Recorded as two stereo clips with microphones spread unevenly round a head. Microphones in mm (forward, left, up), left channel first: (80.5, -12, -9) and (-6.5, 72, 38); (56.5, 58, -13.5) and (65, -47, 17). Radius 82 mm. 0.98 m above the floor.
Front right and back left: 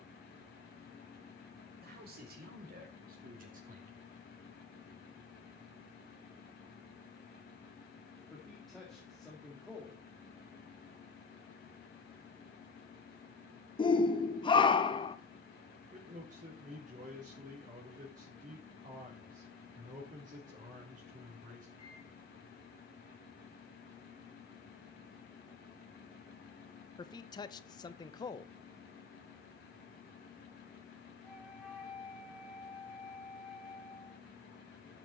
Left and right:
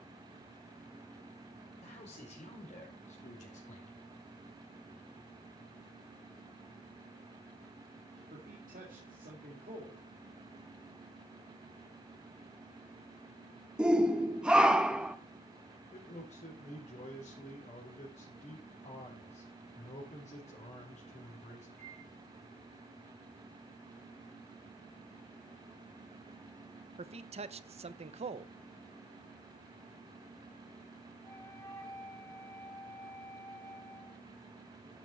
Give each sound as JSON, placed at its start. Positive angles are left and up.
{"t": 1.8, "sound": "a man speaking", "azimuth_deg": 135, "distance_m": 4.5}
{"t": 8.3, "sound": "a man speaking", "azimuth_deg": -130, "distance_m": 2.0}
{"t": 13.8, "sound": "a shout", "azimuth_deg": 0, "distance_m": 0.9}
{"t": 15.9, "sound": "a man speaking", "azimuth_deg": 110, "distance_m": 3.5}
{"t": 21.8, "sound": "a microwave", "azimuth_deg": -145, "distance_m": 2.5}
{"t": 27.0, "sound": "a man speaking", "azimuth_deg": -55, "distance_m": 0.8}
{"t": 31.2, "sound": "a flute", "azimuth_deg": 40, "distance_m": 2.0}